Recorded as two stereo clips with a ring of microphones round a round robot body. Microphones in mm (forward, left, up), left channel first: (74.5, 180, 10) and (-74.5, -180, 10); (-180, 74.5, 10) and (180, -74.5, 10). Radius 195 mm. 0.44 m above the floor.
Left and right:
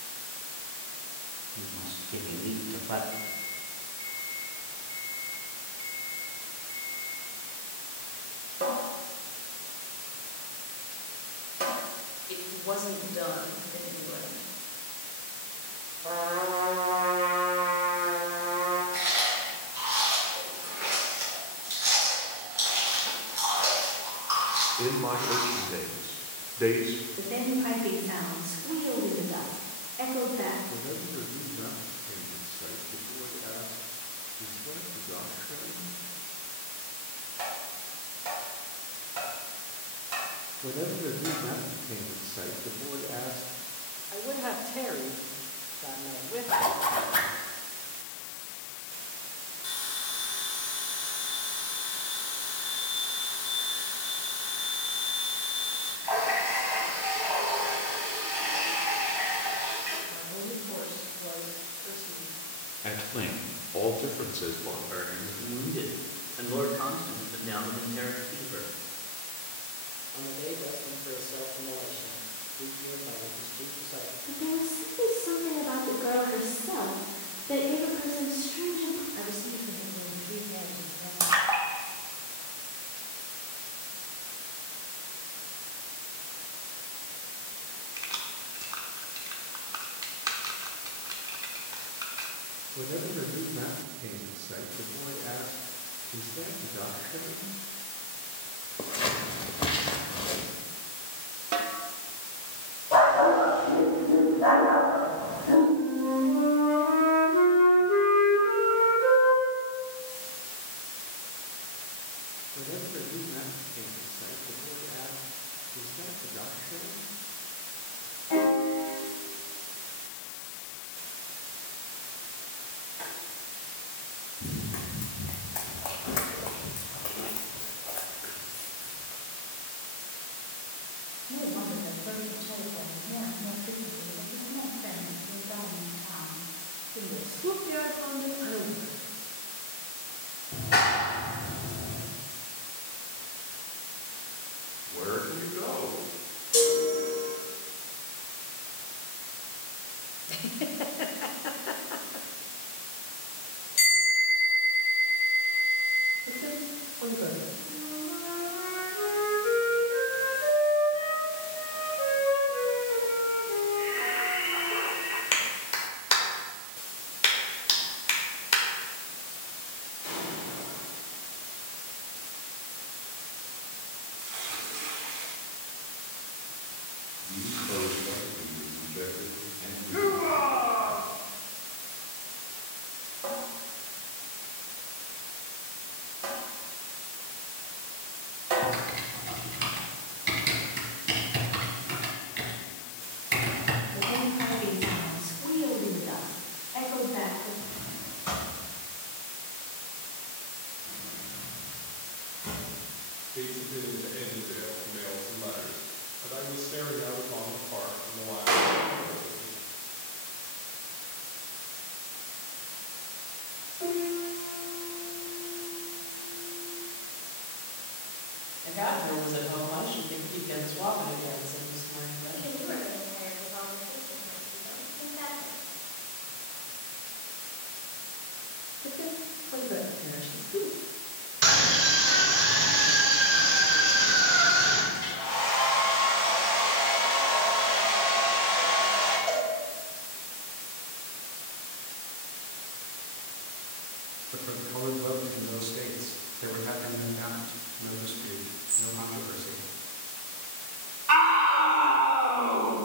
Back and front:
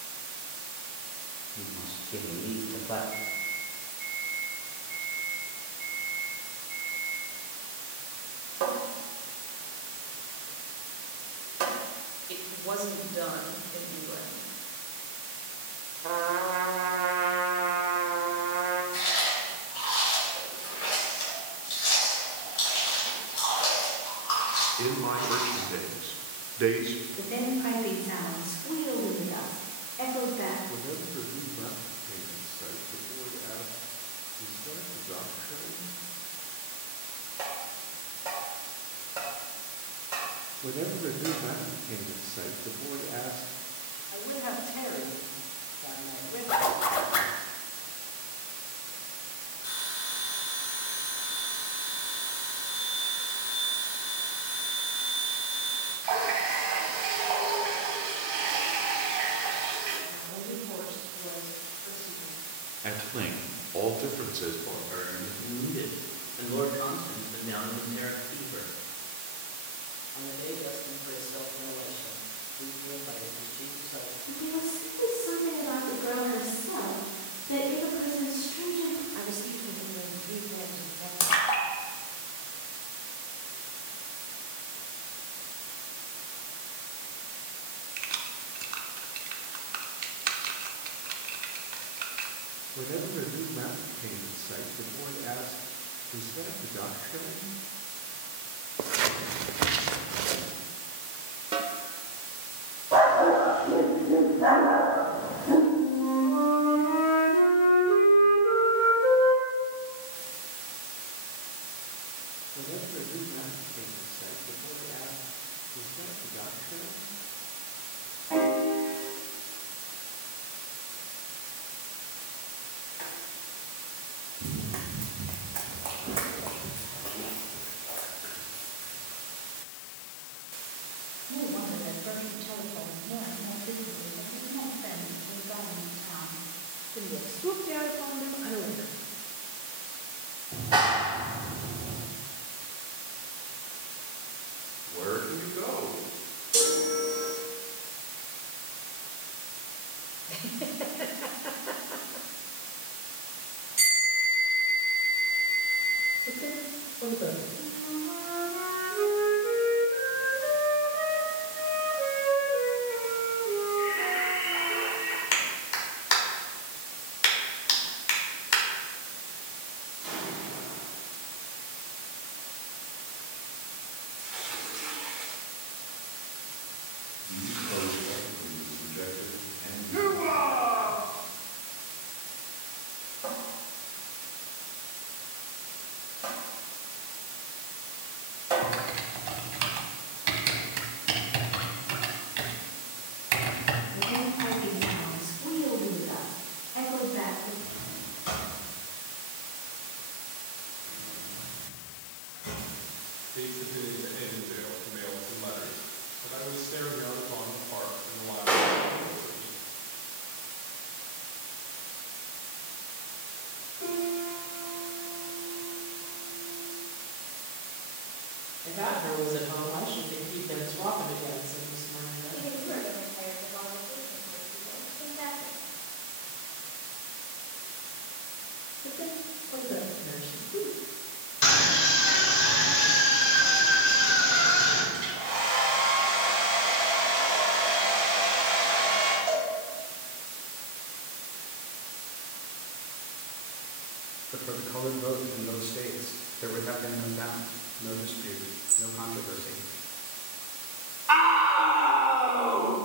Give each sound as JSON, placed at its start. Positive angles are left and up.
{"t": 1.6, "sound": "a man speaking", "azimuth_deg": -125, "distance_m": 1.2}
{"t": 3.1, "sound": "a microwave", "azimuth_deg": -35, "distance_m": 1.9}
{"t": 8.6, "sound": "a cupboard door", "azimuth_deg": -45, "distance_m": 1.3}
{"t": 12.3, "sound": "a woman speaking", "azimuth_deg": 30, "distance_m": 1.5}
{"t": 16.0, "sound": "a trumpet", "azimuth_deg": -35, "distance_m": 0.9}
{"t": 18.9, "sound": "chewing", "azimuth_deg": 165, "distance_m": 3.0}
{"t": 24.8, "sound": "a man speaking", "azimuth_deg": -35, "distance_m": 0.8}
{"t": 27.2, "sound": "a woman speaking", "azimuth_deg": -160, "distance_m": 1.4}
{"t": 30.7, "sound": "a man speaking", "azimuth_deg": 90, "distance_m": 0.9}
{"t": 37.4, "sound": "tapping", "azimuth_deg": -105, "distance_m": 1.6}
{"t": 40.6, "sound": "a man speaking", "azimuth_deg": -50, "distance_m": 0.7}
{"t": 44.1, "sound": "a man speaking", "azimuth_deg": 155, "distance_m": 0.9}
{"t": 46.5, "sound": "a zipper", "azimuth_deg": 140, "distance_m": 0.8}
{"t": 49.6, "sound": "a bell", "azimuth_deg": 105, "distance_m": 1.5}
{"t": 56.0, "sound": "a running tap", "azimuth_deg": -30, "distance_m": 2.0}
{"t": 60.1, "sound": "a woman speaking", "azimuth_deg": 125, "distance_m": 3.0}
{"t": 62.8, "sound": "a man speaking", "azimuth_deg": 20, "distance_m": 0.7}
{"t": 64.7, "sound": "a man speaking", "azimuth_deg": 150, "distance_m": 1.3}
{"t": 70.1, "sound": "a man speaking", "azimuth_deg": 125, "distance_m": 1.0}
{"t": 74.3, "sound": "a woman speaking", "azimuth_deg": 150, "distance_m": 1.2}
{"t": 79.1, "sound": "a woman speaking", "azimuth_deg": -50, "distance_m": 1.6}
{"t": 81.2, "sound": "a splash", "azimuth_deg": 165, "distance_m": 1.1}
{"t": 88.0, "sound": "keys jangling", "azimuth_deg": -45, "distance_m": 0.5}
{"t": 92.8, "sound": "a man speaking", "azimuth_deg": -65, "distance_m": 0.9}
{"t": 98.8, "sound": "scissors", "azimuth_deg": -10, "distance_m": 0.6}
{"t": 101.5, "sound": "a snare drum", "azimuth_deg": -100, "distance_m": 0.7}
{"t": 102.9, "sound": "a dog barking", "azimuth_deg": 55, "distance_m": 3.5}
{"t": 105.8, "sound": "a flute", "azimuth_deg": 20, "distance_m": 3.0}
{"t": 112.5, "sound": "a man speaking", "azimuth_deg": 110, "distance_m": 0.8}
{"t": 118.3, "sound": "a piano", "azimuth_deg": 70, "distance_m": 2.0}
{"t": 123.0, "sound": "boiling", "azimuth_deg": 175, "distance_m": 2.0}
{"t": 124.4, "sound": "running footsteps", "azimuth_deg": 5, "distance_m": 1.5}
{"t": 131.3, "sound": "a woman speaking", "azimuth_deg": 0, "distance_m": 2.5}
{"t": 136.9, "sound": "a woman speaking", "azimuth_deg": -120, "distance_m": 0.8}
{"t": 140.5, "sound": "a clap", "azimuth_deg": 40, "distance_m": 0.5}
{"t": 144.9, "sound": "a man speaking", "azimuth_deg": 25, "distance_m": 1.2}
{"t": 146.5, "sound": "a chime", "azimuth_deg": 35, "distance_m": 3.0}
{"t": 150.3, "sound": "a giggle", "azimuth_deg": 70, "distance_m": 0.7}
{"t": 153.8, "sound": "a bell", "azimuth_deg": 60, "distance_m": 3.0}
{"t": 156.3, "sound": "a woman speaking", "azimuth_deg": -135, "distance_m": 1.2}
{"t": 157.6, "sound": "a flute", "azimuth_deg": 70, "distance_m": 3.0}
{"t": 163.8, "sound": "singing", "azimuth_deg": 165, "distance_m": 3.5}
{"t": 165.3, "sound": "a clap", "azimuth_deg": 140, "distance_m": 1.3}
{"t": 170.0, "sound": "an explosion", "azimuth_deg": 65, "distance_m": 3.5}
{"t": 174.2, "sound": "tearing paper", "azimuth_deg": -110, "distance_m": 0.9}
{"t": 177.2, "sound": "a man speaking", "azimuth_deg": 140, "distance_m": 3.0}
{"t": 179.9, "sound": "a shout", "azimuth_deg": 30, "distance_m": 1.1}
{"t": 183.2, "sound": "a cupboard door", "azimuth_deg": -100, "distance_m": 1.6}
{"t": 188.6, "sound": "typing on a keyboard", "azimuth_deg": -45, "distance_m": 1.2}
{"t": 193.9, "sound": "a woman speaking", "azimuth_deg": 95, "distance_m": 3.5}
{"t": 197.6, "sound": "a drawer", "azimuth_deg": 150, "distance_m": 2.5}
{"t": 203.3, "sound": "a man speaking", "azimuth_deg": -20, "distance_m": 1.9}
{"t": 208.5, "sound": "a gunshot", "azimuth_deg": -120, "distance_m": 1.0}
{"t": 213.8, "sound": "a piano", "azimuth_deg": 95, "distance_m": 1.6}
{"t": 218.6, "sound": "a woman speaking", "azimuth_deg": 55, "distance_m": 2.0}
{"t": 222.3, "sound": "a woman speaking", "azimuth_deg": 80, "distance_m": 1.6}
{"t": 228.8, "sound": "a woman speaking", "azimuth_deg": 115, "distance_m": 1.2}
{"t": 231.4, "sound": "a scream", "azimuth_deg": -160, "distance_m": 1.6}
{"t": 234.9, "sound": "a hair dryer", "azimuth_deg": 0, "distance_m": 2.0}
{"t": 239.3, "sound": "a cowbell", "azimuth_deg": -20, "distance_m": 2.5}
{"t": 244.3, "sound": "a man speaking", "azimuth_deg": -120, "distance_m": 1.2}
{"t": 248.7, "sound": "a bird", "azimuth_deg": -45, "distance_m": 0.8}
{"t": 251.1, "sound": "a scream", "azimuth_deg": -100, "distance_m": 1.1}